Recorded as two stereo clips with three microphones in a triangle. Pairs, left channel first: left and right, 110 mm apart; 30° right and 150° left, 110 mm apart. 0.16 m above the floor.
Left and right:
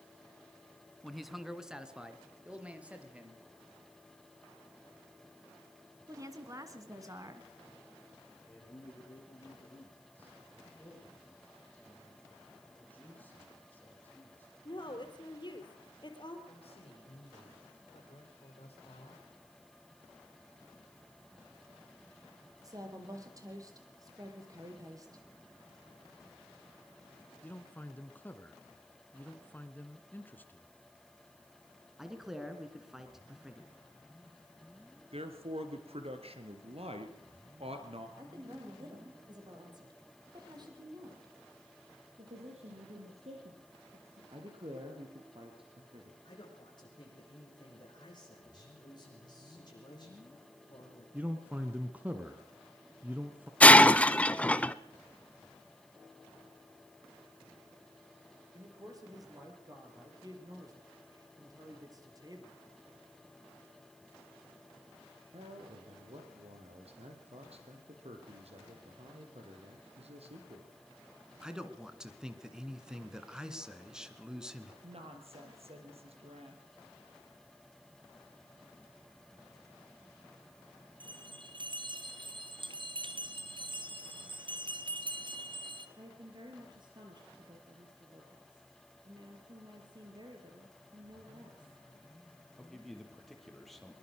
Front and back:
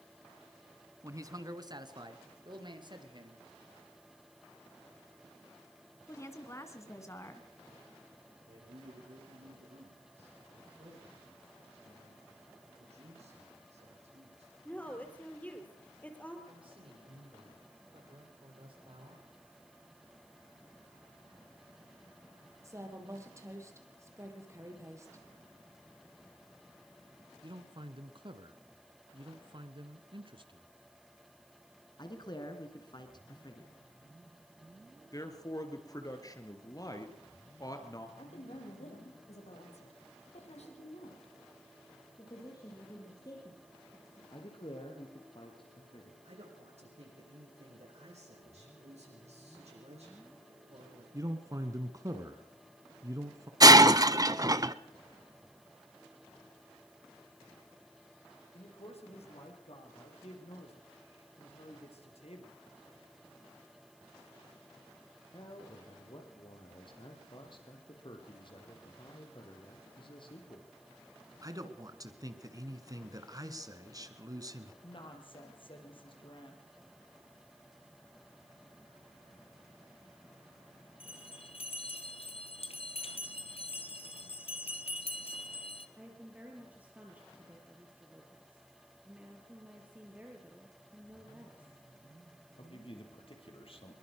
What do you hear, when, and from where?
1.0 s a man speaking: straight behind, 1.4 m; by 3.4 s 165° right, 4 m
6.1 s a woman speaking: 65° right, 1.6 m
8.5 s a man speaking: 165° left, 9 m
14.7 s a woman speaking: 45° left, 4.5 m
16.5 s a man speaking: 115° left, 8 m
22.6 s a woman speaking: 145° right, 4.5 m
27.4 s a man speaking: 160° left, 1.6 m
32.0 s a man speaking: 5° right, 2.5 m
35.1 s a man speaking: 80° right, 3 m
38.2 s a woman speaking: 40° right, 6.5 m
42.2 s a woman speaking: 85° right, 5.5 m
44.3 s a man speaking: 60° right, 3.5 m
46.2 s a man speaking: 140° left, 7.5 m
51.1 s a man speaking: 160° right, 1.5 m
53.6 s breaking glass: 160° left, 0.7 m
58.5 s a man speaking: 35° right, 4.5 m
65.3 s a man speaking: 70° right, 5 m
71.4 s a man speaking: 170° right, 2 m
74.8 s a woman speaking: 70° right, 4.5 m
81.0 s a bell: 50° right, 1.4 m
86.0 s a woman speaking: 135° right, 3.5 m
92.6 s a man speaking: straight ahead, 4 m